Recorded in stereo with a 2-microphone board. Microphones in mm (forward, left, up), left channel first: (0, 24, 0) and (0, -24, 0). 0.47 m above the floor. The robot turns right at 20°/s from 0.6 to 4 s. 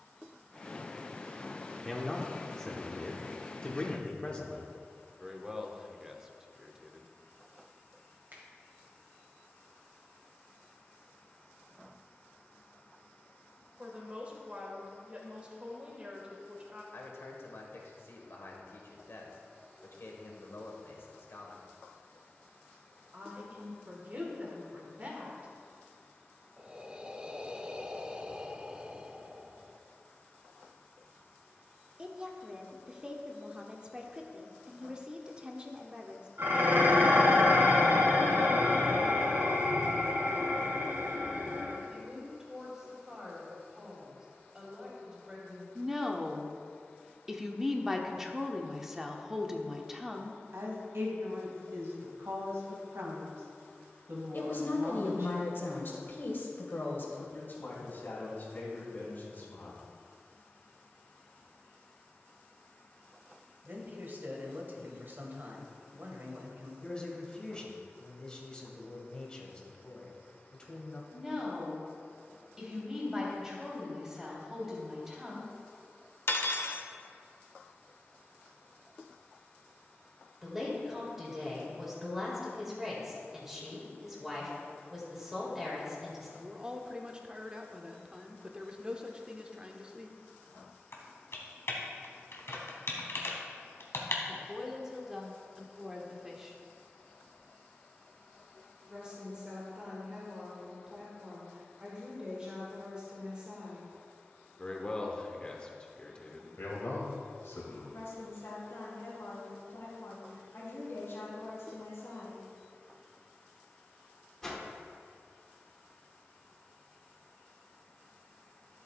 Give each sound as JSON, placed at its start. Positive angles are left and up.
{"t": 1.9, "sound": "a man speaking", "azimuth_deg": 10, "distance_m": 0.8}
{"t": 5.2, "sound": "a man speaking", "side_deg": -15, "distance_m": 0.9}
{"t": 8.3, "sound": "a finger snap", "side_deg": -45, "distance_m": 1.9}
{"t": 13.8, "sound": "a woman speaking", "side_deg": -25, "distance_m": 1.8}
{"t": 16.9, "sound": "a man speaking", "side_deg": 60, "distance_m": 1.7}
{"t": 23.1, "sound": "a woman speaking", "side_deg": -40, "distance_m": 1.5}
{"t": 26.6, "sound": "breathing", "side_deg": -20, "distance_m": 0.6}
{"t": 32.0, "sound": "a woman speaking", "side_deg": -25, "distance_m": 0.9}
{"t": 36.4, "sound": "dishes clattering", "side_deg": -55, "distance_m": 3.0}
{"t": 41.9, "sound": "a woman speaking", "side_deg": -15, "distance_m": 3.0}
{"t": 45.8, "sound": "a woman speaking", "side_deg": -10, "distance_m": 0.8}
{"t": 50.5, "sound": "a woman speaking", "side_deg": -70, "distance_m": 2.5}
{"t": 54.3, "sound": "a woman speaking", "side_deg": 50, "distance_m": 2.0}
{"t": 57.3, "sound": "a man speaking", "side_deg": 45, "distance_m": 3.5}
{"t": 63.6, "sound": "a man speaking", "side_deg": -50, "distance_m": 2.0}
{"t": 66.8, "sound": "a man speaking", "side_deg": 20, "distance_m": 1.9}
{"t": 71.1, "sound": "a woman speaking", "side_deg": -10, "distance_m": 3.0}
{"t": 76.3, "sound": "cutlery clinking", "side_deg": 60, "distance_m": 0.7}
{"t": 80.4, "sound": "a woman speaking", "side_deg": -10, "distance_m": 2.0}
{"t": 86.4, "sound": "a man speaking", "side_deg": -20, "distance_m": 0.8}
{"t": 90.9, "sound": "typing on a keyboard", "side_deg": 70, "distance_m": 1.5}
{"t": 94.3, "sound": "a woman speaking", "side_deg": -10, "distance_m": 1.5}
{"t": 98.9, "sound": "a woman speaking", "side_deg": -25, "distance_m": 1.6}
{"t": 104.6, "sound": "a man speaking", "side_deg": 20, "distance_m": 1.2}
{"t": 106.6, "sound": "a man speaking", "side_deg": 65, "distance_m": 2.0}
{"t": 107.9, "sound": "a woman speaking", "side_deg": 70, "distance_m": 3.0}
{"t": 114.4, "sound": "a whoosh", "side_deg": 10, "distance_m": 1.4}